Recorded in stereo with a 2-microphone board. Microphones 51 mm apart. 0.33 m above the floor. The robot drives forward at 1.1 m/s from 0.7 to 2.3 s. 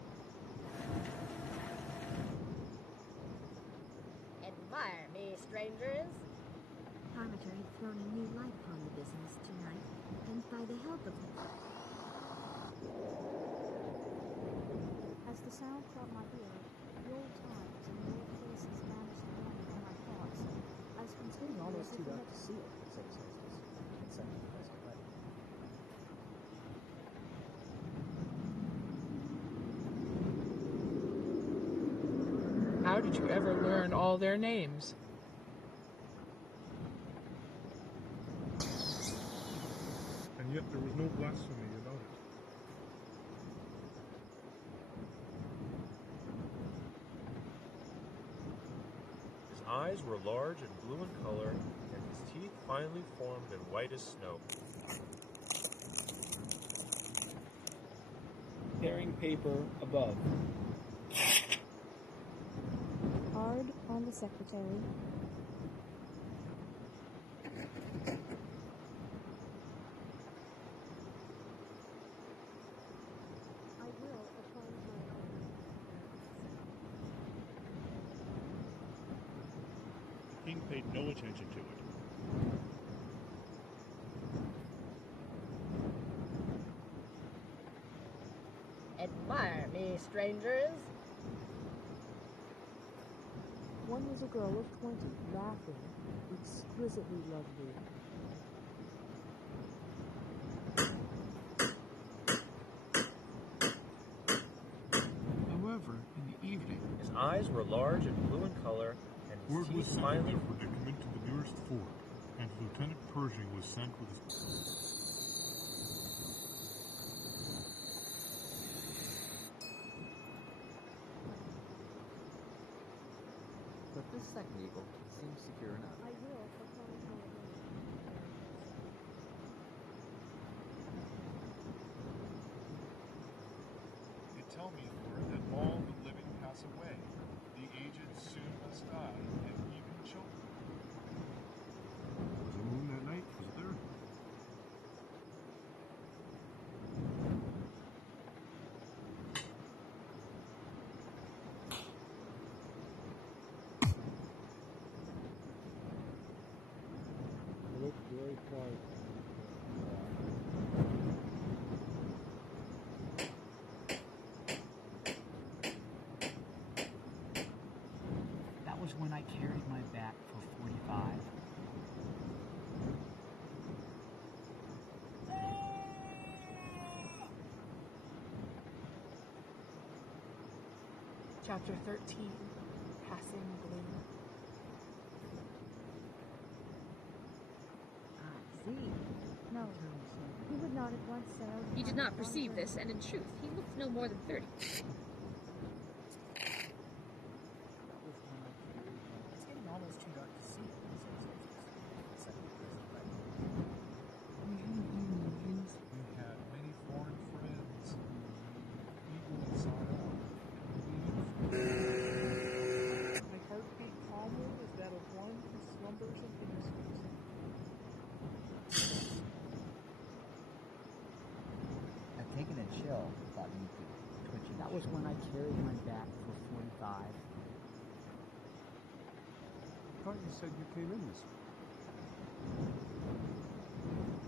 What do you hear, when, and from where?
4.4 s a woman speaking: 15° left (ahead or behind)
7.2 s a woman speaking: 40° right (ahead or behind)
11.4 s a blender: 65° left (ahead or behind)
12.8 s an explosion: 10° right (ahead or behind)
15.3 s a woman speaking: 85° right
21.3 s a man speaking: 80° right
27.8 s a whoosh: 75° left (ahead or behind)
32.8 s a woman speaking: 10° left (ahead or behind)
38.6 s a bird: 5° right (ahead or behind)
40.4 s a man speaking: 30° right (ahead or behind)
49.5 s a man speaking: 20° left (ahead or behind)
54.5 s a crack: 70° left (ahead or behind)
58.8 s tearing paper: 30° left (ahead or behind)
63.3 s a woman speaking: 60° left (ahead or behind)
67.4 s a rattle: 70° left (ahead or behind)
73.8 s a woman speaking: 35° left (ahead or behind)
80.3 s a man speaking: 5° right (ahead or behind)
89.0 s a woman speaking: 15° right (ahead or behind)
93.9 s a woman speaking: 65° left (ahead or behind)
100.8 s a gunshot: 60° left (ahead or behind)
105.5 s a woman speaking: 25° left (ahead or behind)
107.0 s a man speaking: 25° right (ahead or behind)
109.5 s a man speaking: 45° left (ahead or behind)
114.3 s laughter: 30° right (ahead or behind)
119.6 s a bell: 80° left
124.0 s a man speaking: 25° left (ahead or behind)
126.0 s a woman speaking: 10° right (ahead or behind)
134.4 s a man speaking: 10° right (ahead or behind)
142.4 s a man speaking: 40° left (ahead or behind)
149.3 s dripping: 20° left (ahead or behind)
151.7 s a clap: 30° right (ahead or behind)
153.8 s a thud: 70° right (ahead or behind)
157.7 s a man speaking: 5° left (ahead or behind)
163.2 s a gunshot: 15° right (ahead or behind)
168.7 s a man speaking: 30° right (ahead or behind)
175.3 s a scream: 40° right (ahead or behind)
181.4 s a woman speaking: 35° left (ahead or behind)
188.2 s a woman speaking: 50° right (ahead or behind)
189.5 s a woman speaking: 30° right (ahead or behind)
191.8 s a woman speaking: 10° left (ahead or behind)
194.6 s tearing paper: 10° right (ahead or behind)
196.1 s a dropped coin: 35° left (ahead or behind)
197.9 s a man speaking: 45° right (ahead or behind)
199.3 s a man speaking: 50° left (ahead or behind)
204.4 s a woman speaking: 25° left (ahead or behind)
205.9 s a man speaking: 5° right (ahead or behind)
211.5 s a blender: 50° right (ahead or behind)
213.3 s a woman speaking: 70° right (ahead or behind)
218.7 s breaking glass: 25° left (ahead or behind)
222.2 s a man speaking: 35° right (ahead or behind)
224.6 s a man speaking: 35° left (ahead or behind)
230.0 s a man speaking: 25° left (ahead or behind)